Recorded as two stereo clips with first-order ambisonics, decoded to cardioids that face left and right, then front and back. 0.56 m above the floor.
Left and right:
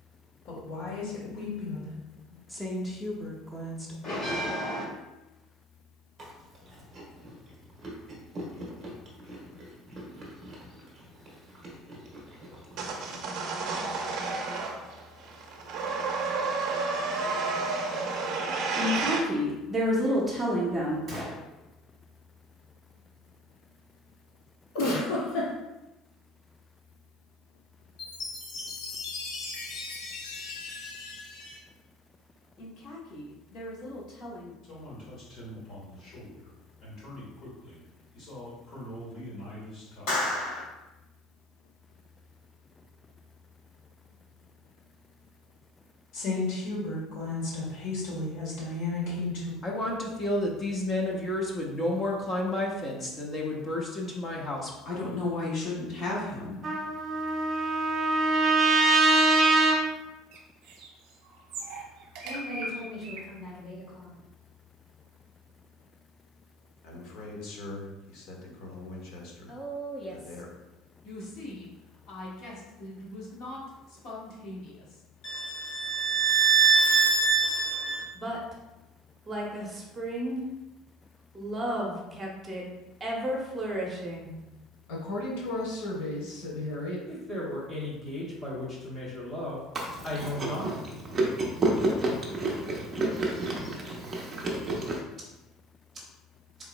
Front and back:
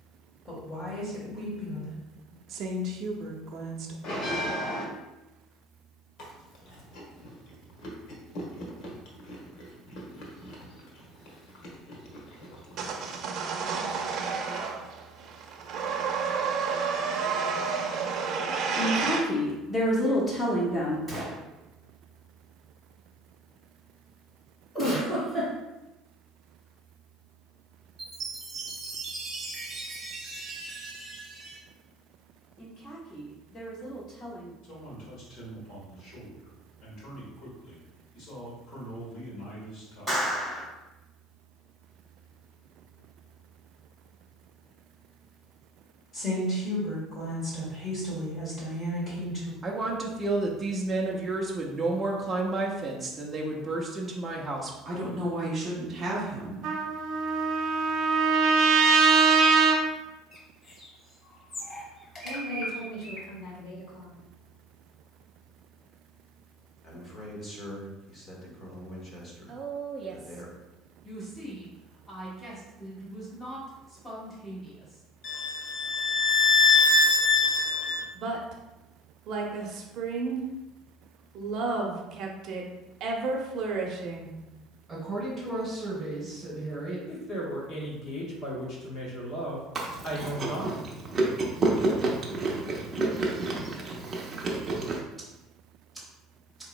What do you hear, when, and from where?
0.5 s a woman speaking: 60° left, 1.9 m
2.5 s a woman speaking: 175° left, 0.7 m
4.0 s a bell: 25° left, 2 m
6.2 s chewing: 25° right, 1.0 m
12.8 s sawing: 130° right, 0.5 m
18.8 s a woman speaking: 40° right, 0.7 m
21.1 s a gunshot: 90° right, 1.2 m
24.8 s a giggle: 65° left, 2 m
28.0 s a chime: 110° left, 1.4 m
32.6 s a woman speaking: 45° left, 1.8 m
34.6 s a man speaking: 35° left, 1.9 m
40.1 s a clap: 85° left, 2 m
46.1 s a woman speaking: 65° left, 2 m
49.6 s a woman speaking: 120° left, 0.7 m
54.9 s a woman speaking: 125° left, 1.4 m
56.6 s a trumpet: 150° right, 1.0 m
60.3 s a bird: 60° right, 0.7 m
62.2 s a woman speaking: 10° left, 1.5 m
66.8 s a man speaking: 65° left, 1.1 m
69.5 s a woman speaking: 150° left, 0.6 m
71.0 s a woman speaking: 75° left, 1.4 m
75.2 s a violin: 35° left, 1.3 m
78.1 s a woman speaking: 155° right, 0.8 m
84.9 s a woman speaking: 105° left, 1.9 m
87.1 s a woman speaking: 15° left, 1.3 m
89.8 s chewing: 130° right, 0.6 m
95.2 s ticking: 90° right, 1.0 m